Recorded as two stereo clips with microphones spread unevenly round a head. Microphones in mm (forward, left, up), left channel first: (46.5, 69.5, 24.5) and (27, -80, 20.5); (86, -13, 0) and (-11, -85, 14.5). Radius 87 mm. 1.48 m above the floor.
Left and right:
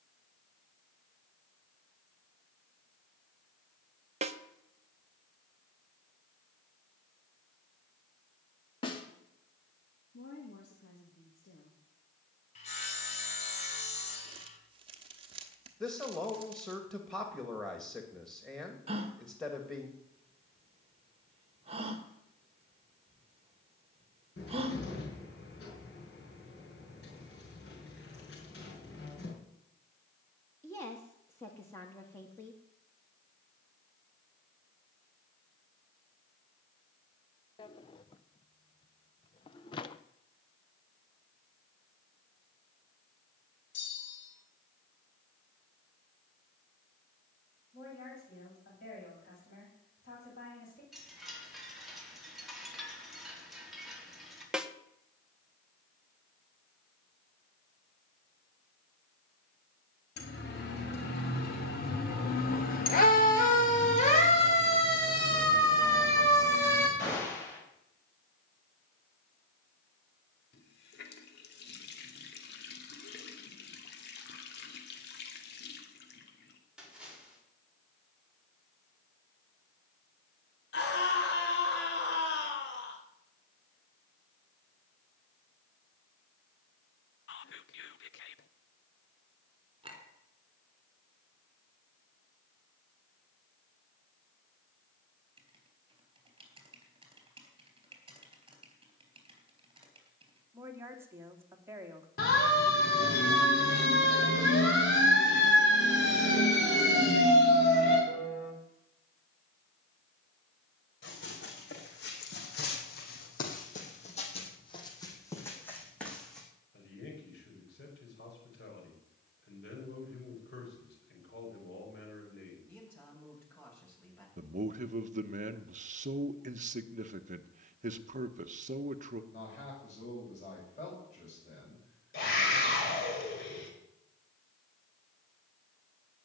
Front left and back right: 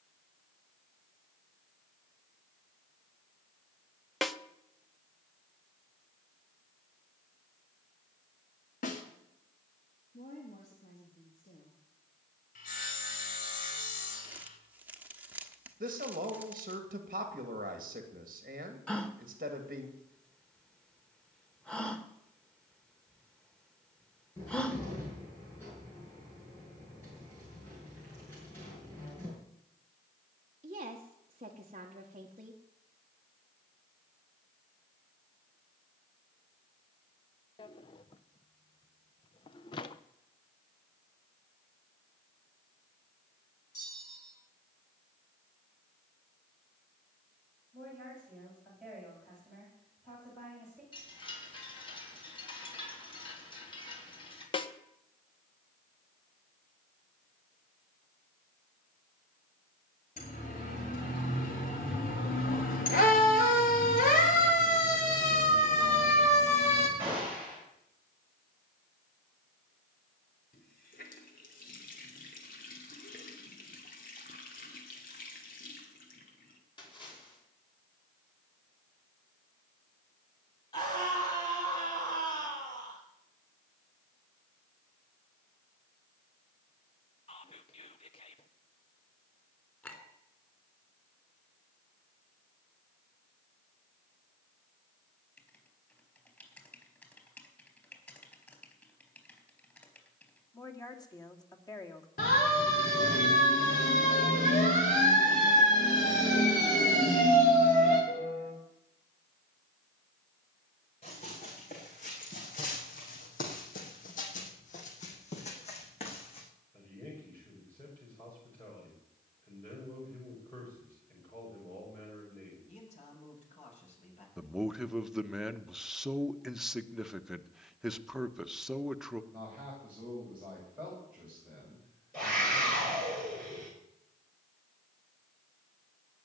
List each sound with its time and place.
4.2 s a snare drum: 60° right, 0.9 m
8.8 s a snare drum: 25° left, 2.5 m
10.1 s a woman speaking: 90° left, 2 m
12.6 s sawing: 45° left, 3 m
14.2 s crumpling: 100° right, 1.1 m
15.8 s a man speaking: 170° left, 2.5 m
18.9 s a gasp: 45° right, 1.7 m
24.4 s a cupboard door: 115° left, 6 m
30.6 s a woman speaking: 160° left, 1.5 m
37.6 s a drawer: 65° left, 0.6 m
43.7 s a bell: 110° left, 5.5 m
47.7 s a woman speaking: 130° left, 9 m
50.9 s a chime: 10° right, 4 m
54.5 s a snare drum: 10° right, 1.3 m
60.2 s a siren: 80° left, 4.5 m; by 66.9 s 5° left, 4 m
67.0 s a gunshot: 130° left, 9.5 m
70.5 s a running tap: 80° left, 2 m
76.8 s a splash: 10° right, 5.5 m
80.7 s a scream: 105° left, 5 m
87.3 s whispering: 100° left, 0.7 m
89.8 s a clink: 40° right, 3.5 m
95.4 s writing: 40° right, 4 m
100.5 s a woman speaking: 25° right, 2.5 m
102.2 s a siren: 60° left, 4.5 m; by 108.0 s 120° left, 7 m
108.1 s a piano: 75° left, 3.5 m
111.0 s running footsteps: 100° left, 5.5 m; by 116.5 s 5° right, 5 m
116.7 s a man speaking: 120° left, 5.5 m
122.7 s a man speaking: 5° left, 7 m
124.4 s a man speaking: 60° right, 1.0 m
129.3 s a man speaking: 135° left, 7.5 m
132.1 s a scream: 120° left, 6 m